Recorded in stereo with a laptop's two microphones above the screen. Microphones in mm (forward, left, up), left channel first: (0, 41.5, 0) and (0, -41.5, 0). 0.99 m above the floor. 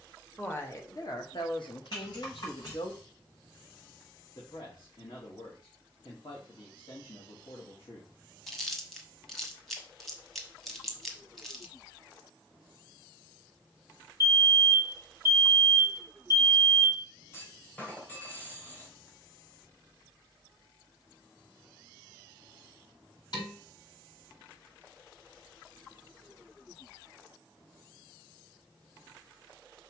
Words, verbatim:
Why, there are fellows in Cambridge who would go. The press, in other words, can fight for the extension of reportable truth.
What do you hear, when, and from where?
0.4 s a woman speaking: 20° left (ahead or behind), 1.3 m; by 2.9 s 75° left (ahead or behind), 1.7 m
1.9 s a rattle: 50° left (ahead or behind), 4 m
4.3 s a man speaking: 55° left (ahead or behind), 1.6 m
8.5 s chewing: centre (ahead or behind), 1.1 m
14.2 s a fire alarm: 45° left (ahead or behind), 1.8 m
17.3 s a clunk: 20° left (ahead or behind), 1.7 m
23.3 s dishes clattering: 50° left (ahead or behind), 4.5 m